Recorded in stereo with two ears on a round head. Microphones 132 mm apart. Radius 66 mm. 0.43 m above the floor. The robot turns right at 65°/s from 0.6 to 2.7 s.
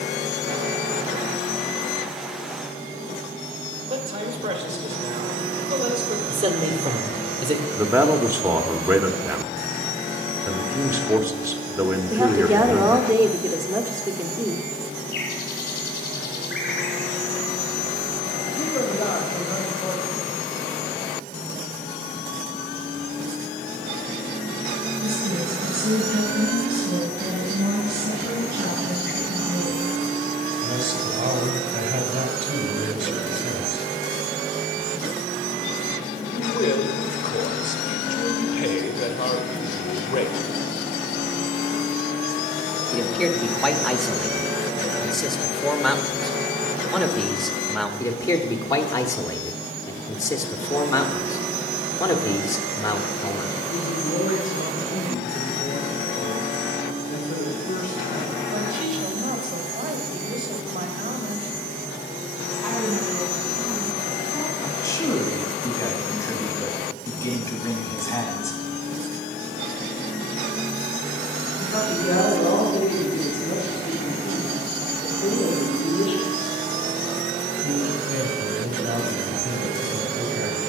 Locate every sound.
3.9 s a man speaking: 45° right (ahead or behind), 2 m
6.3 s a man speaking: 40° right (ahead or behind), 1.4 m
7.8 s a man speaking: 20° right (ahead or behind), 0.9 m
12.1 s a woman speaking: 20° right (ahead or behind), 0.8 m
15.1 s a bird: 75° left (ahead or behind), 4 m
18.5 s a man speaking: 30° left (ahead or behind), 1.8 m
25.0 s a woman speaking: 80° right, 7 m
30.6 s a man speaking: 55° right (ahead or behind), 1.9 m
36.3 s a man speaking: 50° left (ahead or behind), 1.3 m
42.9 s a man speaking: centre (ahead or behind), 0.9 m
48.0 s a man speaking: 25° left (ahead or behind), 1.2 m
53.7 s a man speaking: 60° left (ahead or behind), 4 m
58.5 s a woman speaking: 55° right (ahead or behind), 1.9 m
62.6 s a woman speaking: 5° left (ahead or behind), 3 m
64.6 s a man speaking: 20° left (ahead or behind), 2.5 m
71.6 s a woman speaking: 40° left (ahead or behind), 5.5 m
77.6 s a man speaking: 70° right (ahead or behind), 2.5 m